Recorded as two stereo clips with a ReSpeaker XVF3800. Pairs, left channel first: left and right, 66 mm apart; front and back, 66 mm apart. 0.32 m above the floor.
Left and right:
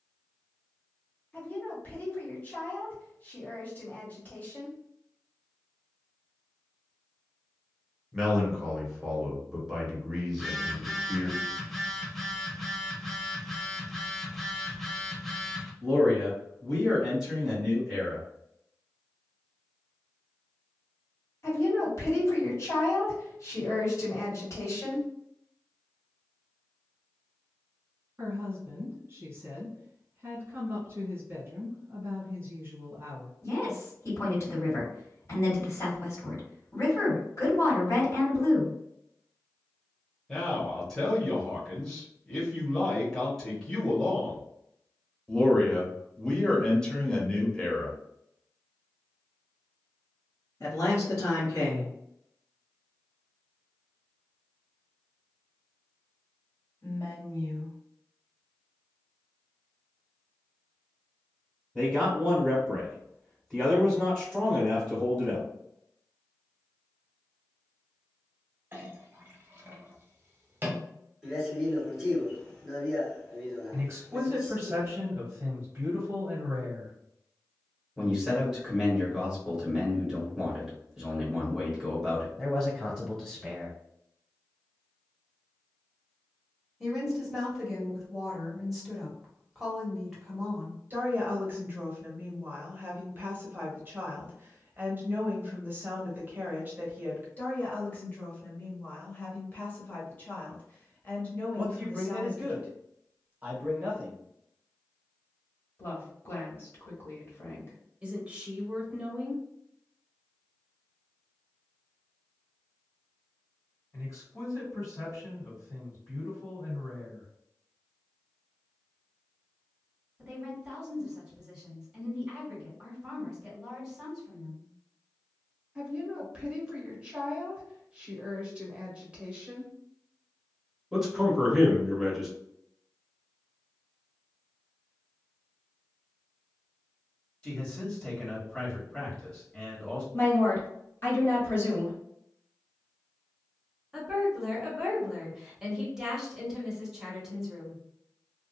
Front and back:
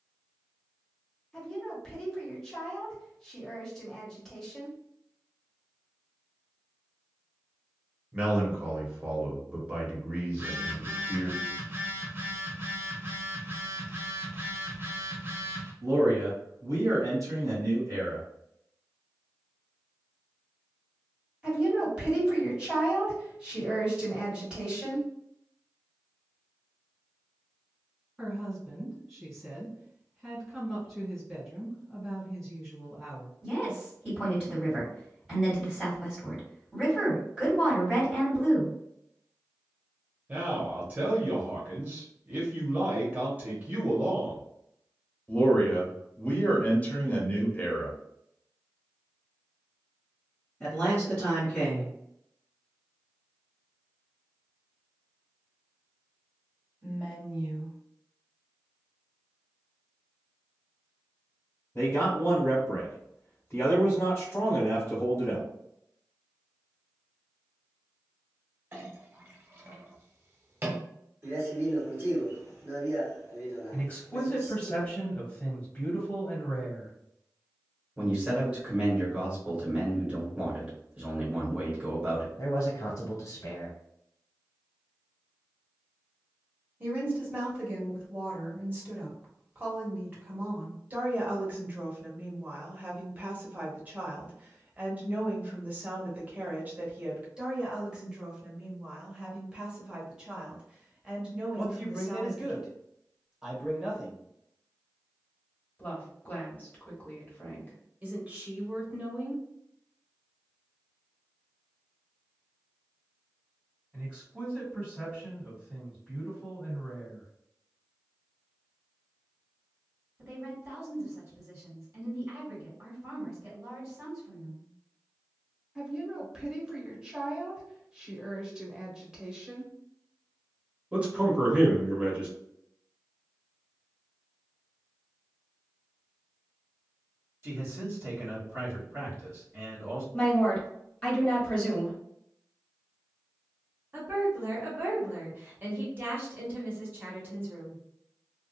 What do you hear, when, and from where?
1.3 s a woman speaking: 70° left, 1.2 m
8.1 s a man speaking: 165° right, 1.1 m
10.3 s a phone buzzing: 175° left, 0.6 m
15.8 s a man speaking: 175° right, 1.6 m
21.4 s a woman speaking: 105° left, 1.6 m
28.2 s a woman speaking: 100° right, 1.3 m
33.4 s a woman speaking: 100° left, 2.0 m
40.3 s a man speaking: 160° left, 1.0 m
45.3 s a man speaking: 30° left, 0.9 m
50.6 s a man speaking: 65° left, 1.7 m
56.8 s a woman speaking: 115° left, 1.8 m
61.8 s a man speaking: 5° left, 1.2 m
68.7 s a clink: 135° right, 0.8 m
71.2 s a man speaking: 170° right, 1.8 m
73.7 s a man speaking: 55° right, 0.9 m
78.0 s a man speaking: 155° right, 1.2 m
82.4 s a man speaking: 5° left, 1.3 m
86.8 s a woman speaking: 170° right, 1.3 m
90.9 s a woman speaking: 130° right, 1.1 m
97.4 s a woman speaking: 115° left, 1.0 m
101.6 s a man speaking: 110° right, 1.0 m
105.8 s a woman speaking: 55° left, 1.3 m
108.0 s a woman speaking: 140° right, 0.9 m
113.9 s a man speaking: 110° left, 1.7 m
120.2 s a woman speaking: 170° right, 1.9 m
125.8 s a woman speaking: 125° right, 0.9 m
130.9 s a man speaking: 165° right, 0.9 m
137.4 s a man speaking: 160° left, 1.6 m
140.1 s a woman speaking: 65° left, 1.7 m
143.9 s a woman speaking: 165° right, 1.2 m